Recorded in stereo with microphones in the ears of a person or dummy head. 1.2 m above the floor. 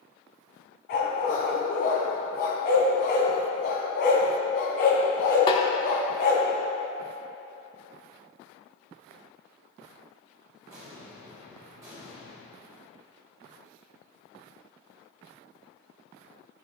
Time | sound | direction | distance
0.9 | a dog barking | 50° left (ahead or behind) | 2.5 m
5.5 | a snare drum | 30° left (ahead or behind) | 1.1 m
10.7 | an explosion | 15° right (ahead or behind) | 3.5 m